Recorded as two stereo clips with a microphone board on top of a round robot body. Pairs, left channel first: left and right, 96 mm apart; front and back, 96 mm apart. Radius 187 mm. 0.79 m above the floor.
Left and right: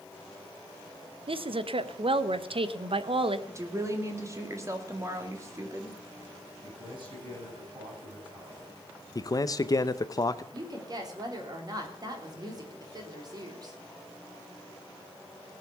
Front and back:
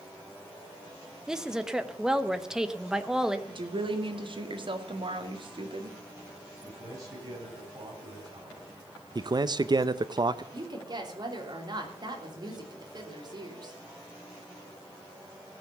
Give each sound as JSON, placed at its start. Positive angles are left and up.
{"t": 1.3, "sound": "a woman speaking", "azimuth_deg": -95, "distance_m": 1.1}
{"t": 3.5, "sound": "a woman speaking", "azimuth_deg": -150, "distance_m": 2.0}
{"t": 6.6, "sound": "a man speaking", "azimuth_deg": -130, "distance_m": 7.5}
{"t": 9.2, "sound": "a man speaking", "azimuth_deg": 140, "distance_m": 0.7}
{"t": 10.5, "sound": "a woman speaking", "azimuth_deg": -135, "distance_m": 3.5}